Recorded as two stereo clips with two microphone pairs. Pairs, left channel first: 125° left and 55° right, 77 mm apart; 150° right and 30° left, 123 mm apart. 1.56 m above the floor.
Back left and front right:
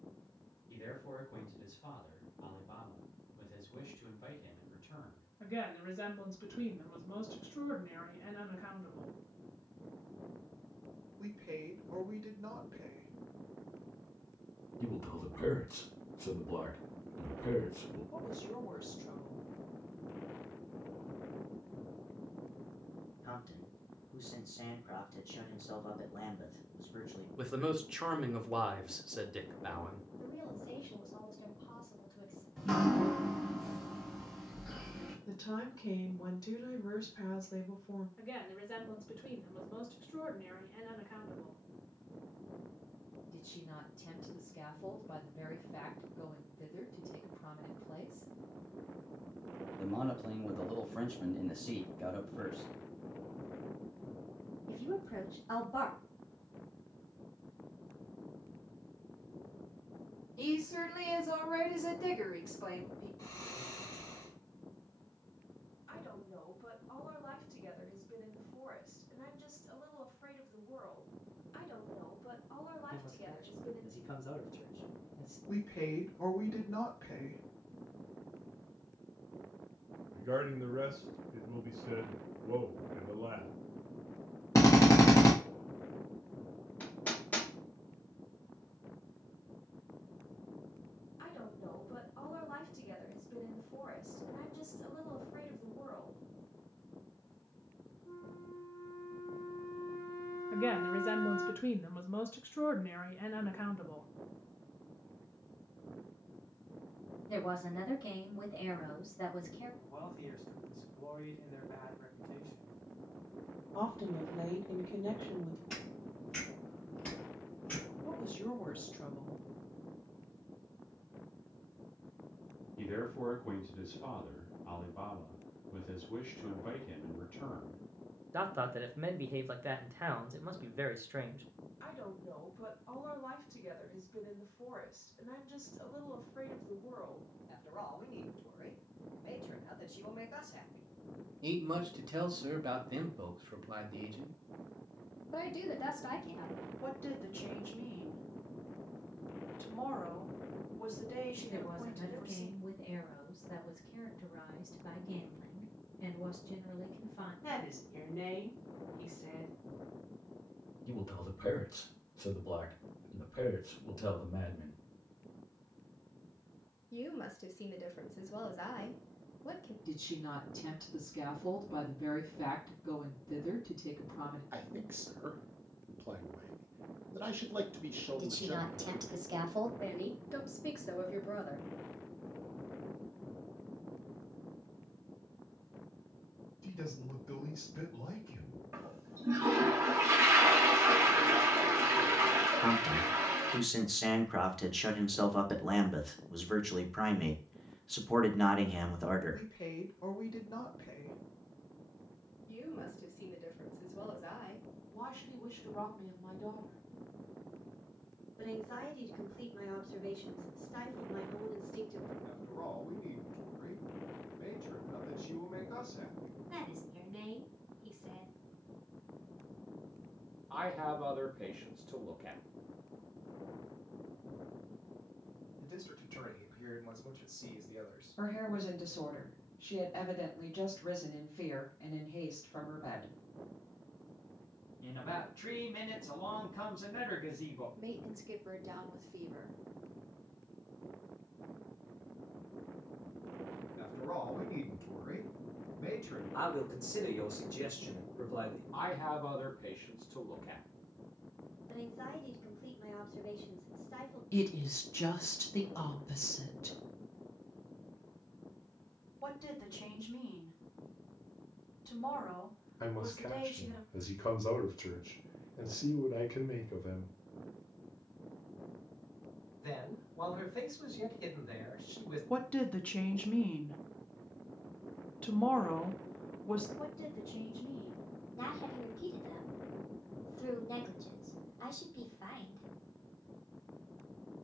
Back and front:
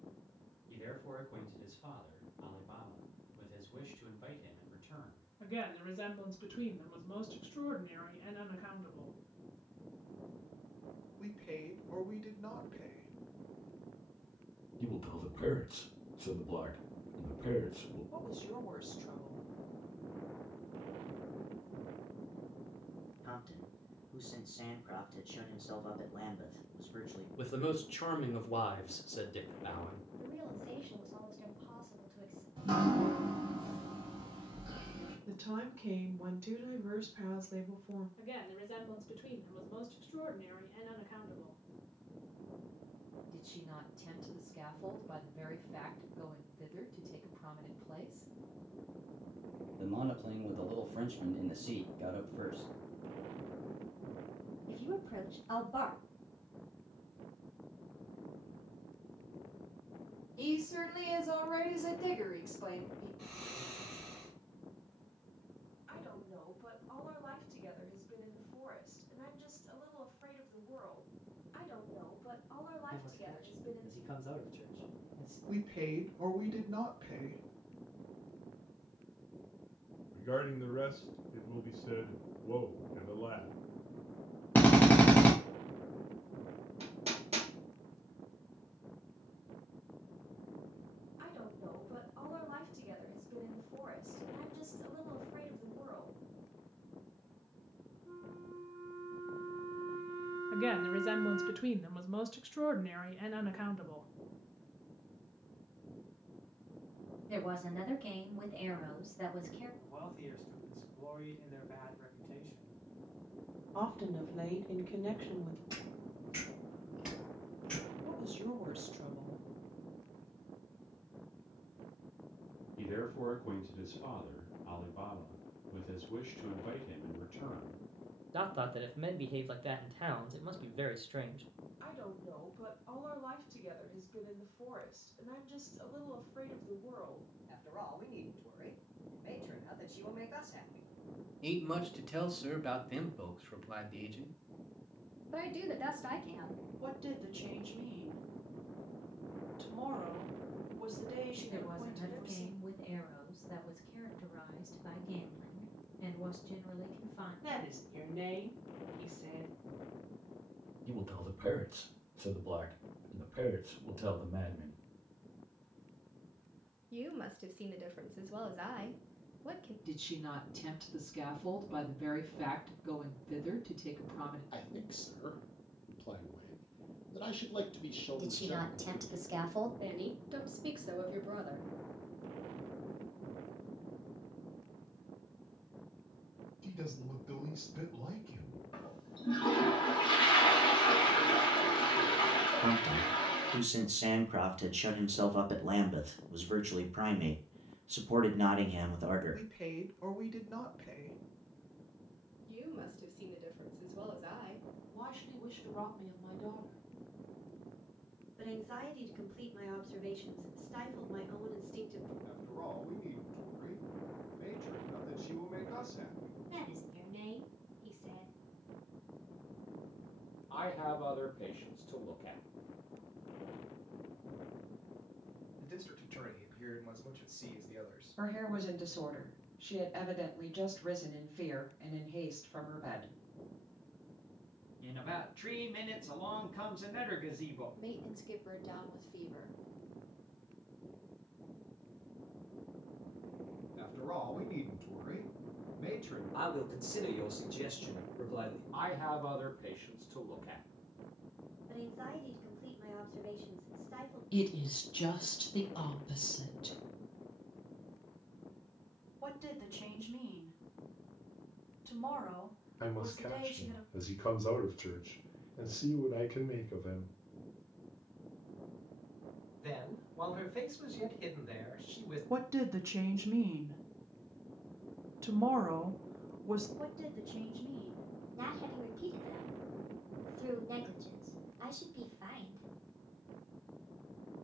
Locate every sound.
0.7 s a man speaking: 155° left, 2.5 m
5.4 s a woman speaking: 165° left, 2.5 m
11.2 s a woman speaking: 70° right, 0.7 m
14.8 s a man speaking: 170° left, 1.5 m
18.1 s a woman speaking: 155° left, 1.2 m
23.2 s a man speaking: 165° left, 1.8 m
27.4 s a man speaking: 135° right, 0.7 m
30.2 s a woman speaking: 110° left, 1.9 m
32.6 s dripping: 35° left, 1.2 m
35.3 s a woman speaking: 95° left, 1.6 m
38.2 s a woman speaking: 165° right, 0.7 m
43.3 s a woman speaking: 115° left, 1.1 m
49.8 s a man speaking: 40° left, 1.4 m
54.7 s a woman speaking: 155° left, 2 m
60.4 s a woman speaking: 150° left, 1.4 m
63.2 s snoring: 120° left, 2 m
65.9 s a woman speaking: 115° left, 1.9 m
71.5 s a woman speaking: 145° left, 1.6 m
72.9 s a man speaking: 160° left, 2.5 m
75.5 s a woman speaking: 75° left, 0.7 m
80.1 s a man speaking: 90° right, 0.8 m
84.5 s a drill: 135° left, 0.7 m
86.8 s hammering: 55° left, 0.8 m
91.2 s a woman speaking: 90° left, 1.2 m
98.0 s a flute: 130° left, 2 m
100.5 s a woman speaking: 110° left, 0.5 m
107.3 s a woman speaking: 130° left, 2 m
109.8 s a man speaking: 130° left, 2.5 m
113.7 s a woman speaking: 135° left, 2.5 m
115.7 s footsteps: 35° left, 1.8 m; by 117.9 s 145° left, 1.6 m
118.0 s a woman speaking: 55° left, 0.7 m
122.8 s a man speaking: 170° right, 0.9 m
128.3 s a man speaking: 5° right, 0.6 m
131.8 s a woman speaking: 165° left, 2.5 m
137.5 s a man speaking: 140° left, 1.8 m
141.4 s a man speaking: 60° right, 0.7 m
145.3 s a woman speaking: 105° left, 0.7 m
146.8 s a woman speaking: 65° left, 1.4 m
151.5 s a woman speaking: 155° left, 2 m
157.4 s a woman speaking: 75° left, 1.2 m
160.9 s a man speaking: 95° left, 1.5 m
166.9 s a woman speaking: 100° left, 0.7 m
169.8 s a woman speaking: 115° left, 2.5 m
174.5 s a man speaking: 110° right, 0.5 m
178.2 s a woman speaking: 30° right, 0.7 m
179.8 s a woman speaking: 70° left, 0.8 m
186.6 s a man speaking: 110° left, 2.0 m
188.7 s a toilet flushing: 105° right, 0.6 m
192.6 s a man speaking: 30° left, 0.8 m
199.3 s a woman speaking: 115° left, 1.0 m
202.5 s a woman speaking: 75° left, 1.5 m
204.9 s a woman speaking: 170° left, 1.6 m
208.4 s a woman speaking: 120° left, 2.5 m
212.2 s a man speaking: 145° left, 0.8 m
216.5 s a woman speaking: 30° left, 1.4 m
220.5 s a man speaking: 135° right, 0.5 m
225.6 s a man speaking: 130° left, 2.5 m
228.2 s a woman speaking: 110° left, 1.6 m
234.8 s a man speaking: 155° left, 2.5 m
237.8 s a woman speaking: 95° right, 0.7 m
243.8 s a man speaking: 160° left, 2.5 m
246.3 s a man speaking: 165° left, 2 m
248.7 s a man speaking: 155° left, 2.5 m
251.7 s a woman speaking: 95° left, 0.8 m
254.3 s a woman speaking: 170° left, 0.7 m
259.2 s a woman speaking: 140° left, 2.5 m
262.8 s a man speaking: 150° left, 1.0 m
269.6 s a man speaking: 120° left, 2.5 m
272.3 s a woman speaking: 60° left, 0.5 m
276.8 s a woman speaking: 90° left, 1.6 m
278.4 s a woman speaking: 90° left, 1.4 m